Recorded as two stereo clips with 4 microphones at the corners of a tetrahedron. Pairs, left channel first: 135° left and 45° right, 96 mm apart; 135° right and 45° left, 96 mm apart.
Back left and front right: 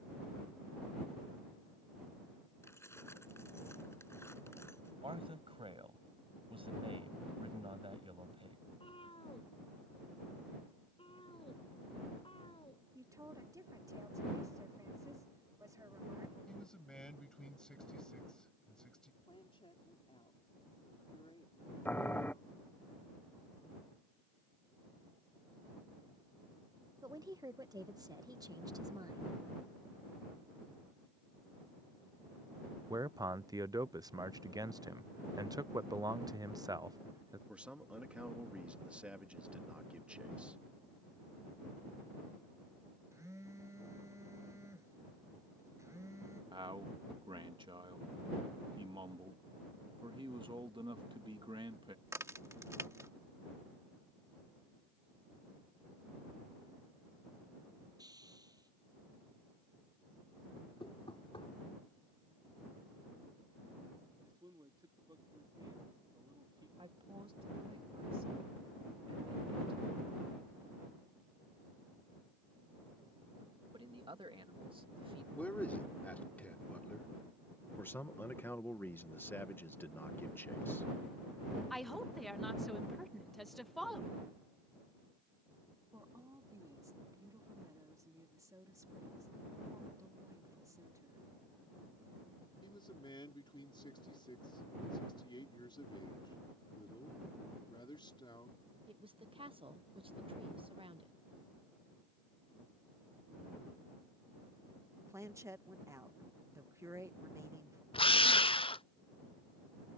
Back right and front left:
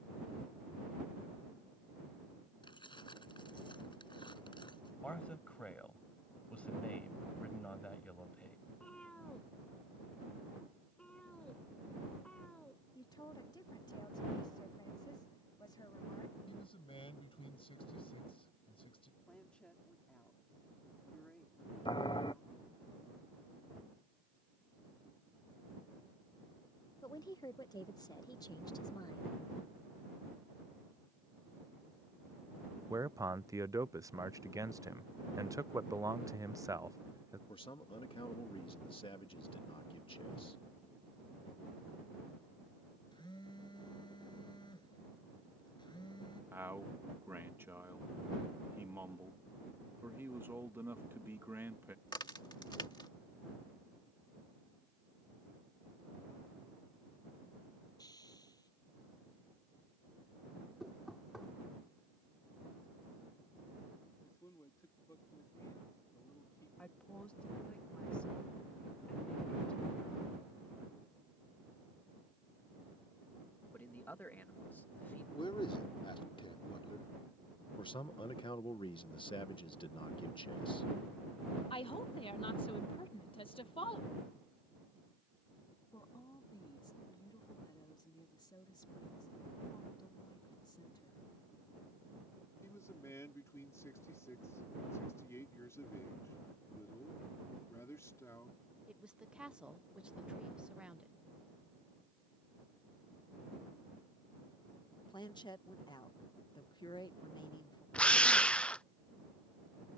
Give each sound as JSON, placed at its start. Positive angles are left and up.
{"t": 2.6, "sound": "keys jangling", "azimuth_deg": -165}
{"t": 5.0, "sound": "a man speaking", "azimuth_deg": -60}
{"t": 8.7, "sound": "a cat meowing", "azimuth_deg": 150}
{"t": 12.9, "sound": "a woman speaking", "azimuth_deg": -95}
{"t": 16.5, "sound": "a man speaking", "azimuth_deg": -145}
{"t": 19.2, "sound": "a woman speaking", "azimuth_deg": 150}
{"t": 21.9, "sound": "boiling", "azimuth_deg": -155}
{"t": 27.0, "sound": "a woman speaking", "azimuth_deg": -90}
{"t": 32.9, "sound": "a man speaking", "azimuth_deg": -5}
{"t": 37.5, "sound": "a man speaking", "azimuth_deg": -120}
{"t": 43.1, "sound": "a phone buzzing", "azimuth_deg": -100}
{"t": 46.5, "sound": "a man speaking", "azimuth_deg": -20}
{"t": 52.0, "sound": "a crack", "azimuth_deg": -100}
{"t": 58.0, "sound": "a hiss", "azimuth_deg": -90}
{"t": 60.8, "sound": "knocking", "azimuth_deg": 135}
{"t": 64.2, "sound": "a man speaking", "azimuth_deg": -85}
{"t": 66.8, "sound": "a woman speaking", "azimuth_deg": -55}
{"t": 73.7, "sound": "a man speaking", "azimuth_deg": -65}
{"t": 75.3, "sound": "a man speaking", "azimuth_deg": -150}
{"t": 77.8, "sound": "a man speaking", "azimuth_deg": -160}
{"t": 81.7, "sound": "a woman speaking", "azimuth_deg": -135}
{"t": 85.9, "sound": "a woman speaking", "azimuth_deg": -95}
{"t": 92.6, "sound": "a man speaking", "azimuth_deg": 165}
{"t": 98.9, "sound": "a woman speaking", "azimuth_deg": -35}
{"t": 105.1, "sound": "a woman speaking", "azimuth_deg": -100}
{"t": 107.9, "sound": "a drill", "azimuth_deg": 150}